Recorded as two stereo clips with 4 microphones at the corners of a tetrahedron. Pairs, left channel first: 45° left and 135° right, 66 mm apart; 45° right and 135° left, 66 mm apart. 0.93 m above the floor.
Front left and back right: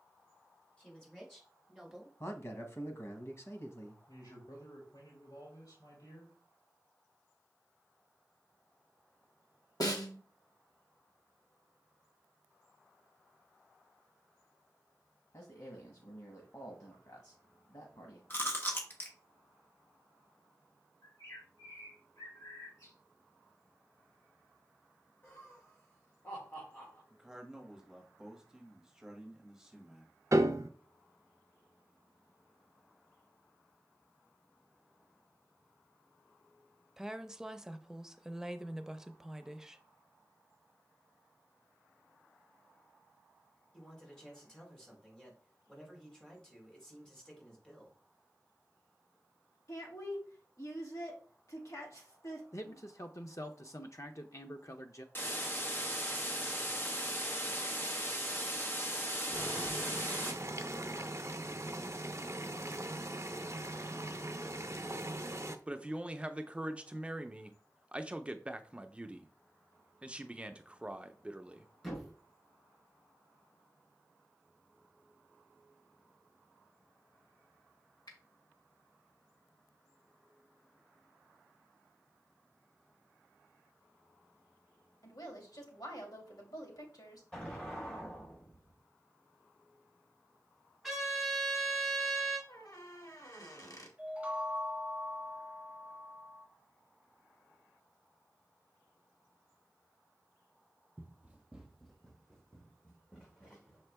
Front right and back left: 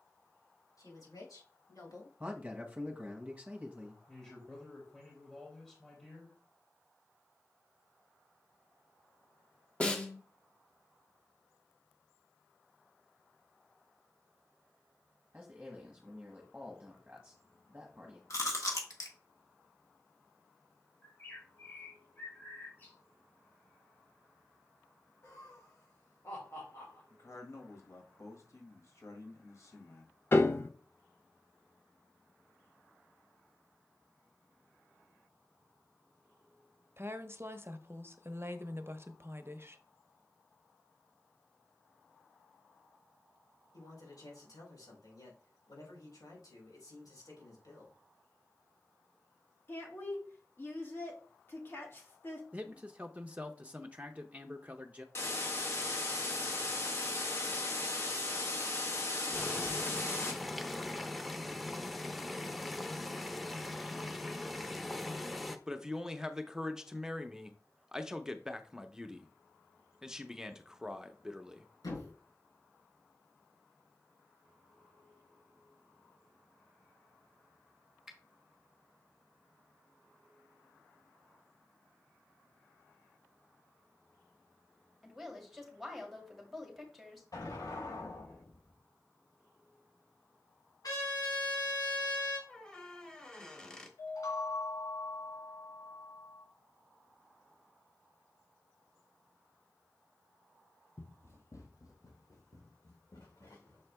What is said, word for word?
She was rich, noble. Maud got up from the ground excitedly. Is your brother acquainted with all this, my dear? As the aliens were nearly all Democrats, that party... The cardinal was left boasting and strutting in the sumac. Pare and slice apples and lay them in a buttered pie dish. He wanted a chance to tell her something, yet whenever he tried to, it seemed to stick in his bill. Can't we use it to catch the... The hypnotist helped himself to some attractive amber-colored gel... But if you only have the courage to marry me, I shall get back my beauty. Then she began to cry bitterly. And Will is just wild over the bully pictures.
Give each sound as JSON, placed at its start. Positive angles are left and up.
{"t": 0.8, "sound": "a woman speaking", "azimuth_deg": -30, "distance_m": 4.5}
{"t": 2.2, "sound": "a man speaking", "azimuth_deg": 70, "distance_m": 1.3}
{"t": 4.1, "sound": "a man speaking", "azimuth_deg": 40, "distance_m": 3.5}
{"t": 9.8, "sound": "a snare drum", "azimuth_deg": 25, "distance_m": 1.2}
{"t": 15.3, "sound": "a man speaking", "azimuth_deg": 65, "distance_m": 1.3}
{"t": 18.3, "sound": "chewing", "azimuth_deg": -15, "distance_m": 1.4}
{"t": 21.0, "sound": "a bird", "azimuth_deg": 10, "distance_m": 3.0}
{"t": 25.2, "sound": "laughter", "azimuth_deg": -15, "distance_m": 2.5}
{"t": 27.1, "sound": "a man speaking", "azimuth_deg": -60, "distance_m": 1.6}
{"t": 30.3, "sound": "a piano", "azimuth_deg": -100, "distance_m": 0.5}
{"t": 37.0, "sound": "a woman speaking", "azimuth_deg": 145, "distance_m": 0.6}
{"t": 43.7, "sound": "a man speaking", "azimuth_deg": -40, "distance_m": 3.5}
{"t": 49.7, "sound": "a woman speaking", "azimuth_deg": 5, "distance_m": 2.0}
{"t": 52.5, "sound": "a man speaking", "azimuth_deg": 70, "distance_m": 0.5}
{"t": 55.1, "sound": "a hiss", "azimuth_deg": -10, "distance_m": 1.2}
{"t": 59.3, "sound": "boiling", "azimuth_deg": -135, "distance_m": 0.6}
{"t": 65.7, "sound": "a man speaking", "azimuth_deg": -160, "distance_m": 0.6}
{"t": 71.8, "sound": "a thud", "azimuth_deg": -45, "distance_m": 5.0}
{"t": 78.1, "sound": "a finger snap", "azimuth_deg": 50, "distance_m": 1.4}
{"t": 85.0, "sound": "a woman speaking", "azimuth_deg": 45, "distance_m": 2.0}
{"t": 87.3, "sound": "an explosion", "azimuth_deg": -35, "distance_m": 4.0}
{"t": 90.8, "sound": "a trumpet", "azimuth_deg": -45, "distance_m": 4.5}
{"t": 92.5, "sound": "a squeak", "azimuth_deg": 30, "distance_m": 1.3}
{"t": 94.0, "sound": "a chime", "azimuth_deg": -65, "distance_m": 1.6}
{"t": 101.0, "sound": "running footsteps", "azimuth_deg": -95, "distance_m": 1.2}